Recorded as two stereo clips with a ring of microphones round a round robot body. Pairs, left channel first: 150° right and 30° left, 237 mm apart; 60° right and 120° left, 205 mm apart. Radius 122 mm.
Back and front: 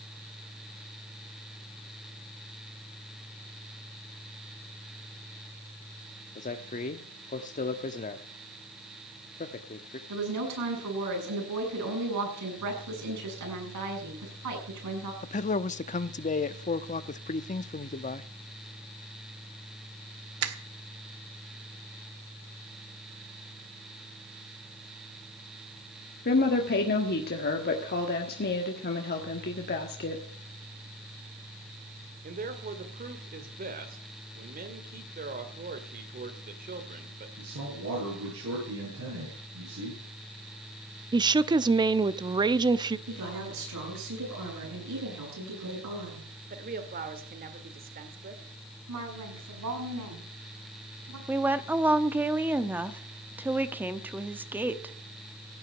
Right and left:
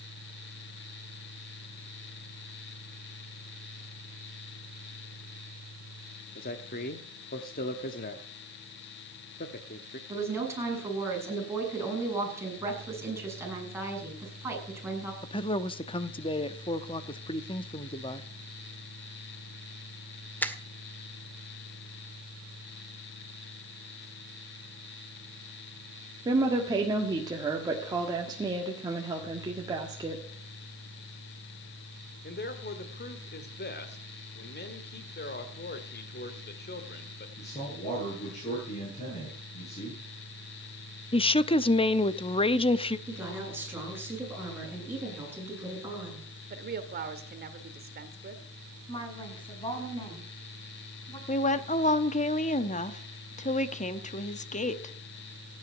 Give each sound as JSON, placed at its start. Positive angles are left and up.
{"t": 6.3, "sound": "a man speaking", "azimuth_deg": -100, "distance_m": 0.9}
{"t": 10.1, "sound": "a woman speaking", "azimuth_deg": 45, "distance_m": 7.0}
{"t": 15.2, "sound": "a man speaking", "azimuth_deg": -110, "distance_m": 0.8}
{"t": 20.4, "sound": "a finger snap", "azimuth_deg": 20, "distance_m": 1.7}
{"t": 26.2, "sound": "a woman speaking", "azimuth_deg": -175, "distance_m": 1.6}
{"t": 32.2, "sound": "a man speaking", "azimuth_deg": -25, "distance_m": 1.7}
{"t": 37.4, "sound": "a man speaking", "azimuth_deg": 0, "distance_m": 8.5}
{"t": 41.1, "sound": "a woman speaking", "azimuth_deg": -25, "distance_m": 0.6}
{"t": 43.1, "sound": "a woman speaking", "azimuth_deg": 40, "distance_m": 10.0}
{"t": 46.5, "sound": "a woman speaking", "azimuth_deg": 80, "distance_m": 1.7}
{"t": 48.9, "sound": "a woman speaking", "azimuth_deg": 5, "distance_m": 6.5}
{"t": 51.3, "sound": "a woman speaking", "azimuth_deg": -50, "distance_m": 1.0}